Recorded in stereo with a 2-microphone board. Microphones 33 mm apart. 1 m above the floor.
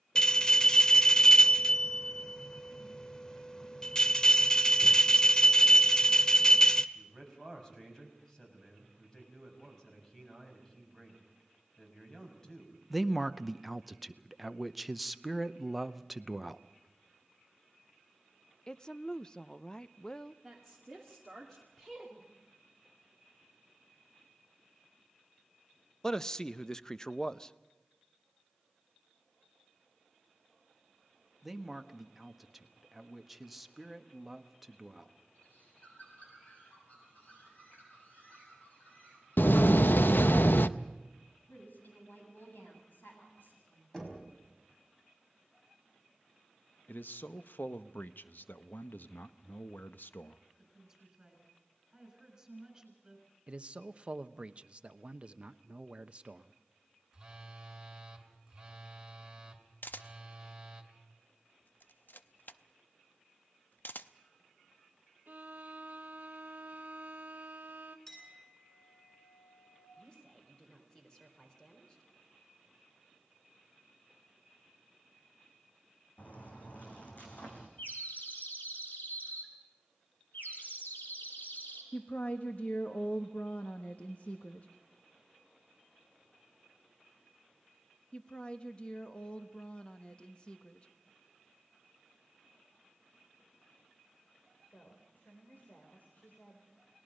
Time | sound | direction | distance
0.1 | a bell | 20° left (ahead or behind) | 0.7 m
7.0 | a man speaking | 15° left (ahead or behind) | 5 m
12.9 | a man speaking | centre (ahead or behind) | 0.7 m
18.7 | a woman speaking | 20° left (ahead or behind) | 0.5 m
20.4 | a woman speaking | 5° left (ahead or behind) | 2.5 m
26.0 | a man speaking | 15° left (ahead or behind) | 0.5 m
31.4 | a man speaking | 10° right (ahead or behind) | 1.3 m
35.4 | a bird | 55° left (ahead or behind) | 7.5 m
39.4 | a door slam | 85° left | 0.6 m
41.5 | a woman speaking | 70° left (ahead or behind) | 8.5 m
43.9 | knocking | 15° left (ahead or behind) | 5.5 m
46.9 | a man speaking | 75° left (ahead or behind) | 0.8 m
50.6 | a woman speaking | 20° right (ahead or behind) | 7 m
53.5 | a man speaking | 35° right (ahead or behind) | 0.8 m
57.1 | a phone buzzing | 25° right (ahead or behind) | 2.5 m
59.8 | a camera shutter | 65° left (ahead or behind) | 0.7 m
65.3 | a violin | 65° right (ahead or behind) | 1.3 m
68.1 | a clink | 20° left (ahead or behind) | 8.5 m
70.0 | a woman speaking | 25° left (ahead or behind) | 4 m
76.2 | footsteps | 50° left (ahead or behind) | 3 m
77.8 | a bird | 65° left (ahead or behind) | 4.5 m
81.9 | a woman speaking | 60° left (ahead or behind) | 1.1 m
88.1 | a woman speaking | 35° left (ahead or behind) | 1.3 m
94.7 | a woman speaking | 60° left (ahead or behind) | 3.5 m